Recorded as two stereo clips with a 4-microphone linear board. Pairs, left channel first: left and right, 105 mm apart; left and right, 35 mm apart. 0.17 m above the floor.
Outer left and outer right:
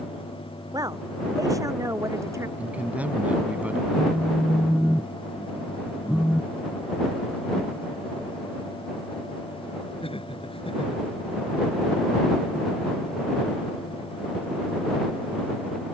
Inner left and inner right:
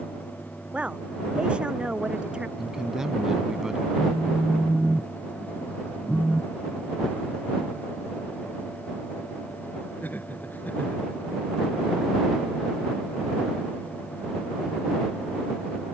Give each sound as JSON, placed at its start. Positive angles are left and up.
{"t": 0.7, "sound": "a woman speaking", "side_deg": -35}
{"t": 2.6, "sound": "a man speaking", "side_deg": -15}
{"t": 4.0, "sound": "a phone buzzing", "side_deg": -10}
{"t": 10.0, "sound": "laughter", "side_deg": 60}